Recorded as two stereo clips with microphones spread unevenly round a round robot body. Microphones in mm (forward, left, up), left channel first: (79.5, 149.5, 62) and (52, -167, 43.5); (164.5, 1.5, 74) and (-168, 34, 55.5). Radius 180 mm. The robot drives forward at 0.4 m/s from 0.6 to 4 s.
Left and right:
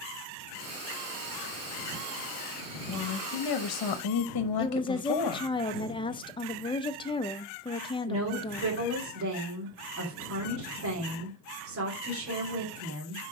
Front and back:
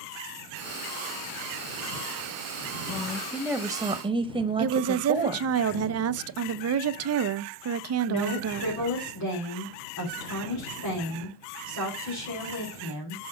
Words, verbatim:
Well, you never saw anything like it before. It was as if a child had asked on the verge of terror for a candle in the dark. No frivolous dame of tarnished fame sought to share with him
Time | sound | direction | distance
2.9 | a woman speaking | 70° left | 0.9 m
4.6 | a woman speaking | 160° left | 0.6 m
8.1 | a woman speaking | 50° right | 3 m